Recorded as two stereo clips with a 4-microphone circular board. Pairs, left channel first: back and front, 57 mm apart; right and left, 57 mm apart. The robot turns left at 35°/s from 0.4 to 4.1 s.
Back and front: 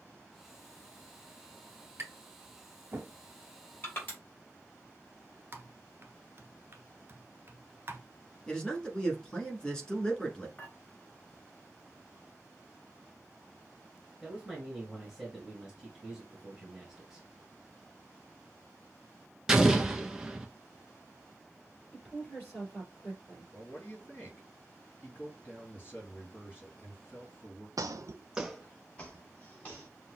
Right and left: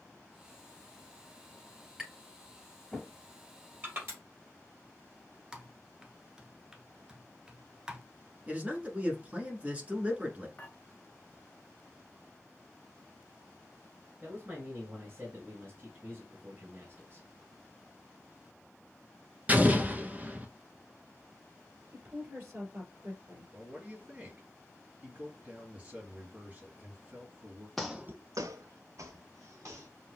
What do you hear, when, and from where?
2.0 s tapping: 15° left, 1.6 m; by 3.1 s 20° right, 1.6 m
3.8 s crushing: 140° left, 2.5 m; by 4.2 s 130° left, 2.5 m
5.5 s typing on a keyboard: 20° left, 0.8 m
8.5 s a man speaking: 125° left, 1.2 m
10.6 s dishes clattering: 130° right, 1.0 m
14.2 s a man speaking: 90° left, 1.9 m
19.5 s an explosion: 70° left, 0.6 m
21.9 s a woman speaking: 125° left, 3 m
23.5 s a man speaking: 145° left, 2.5 m
27.8 s footsteps: 5° right, 0.8 m; by 29.9 s 125° left, 3 m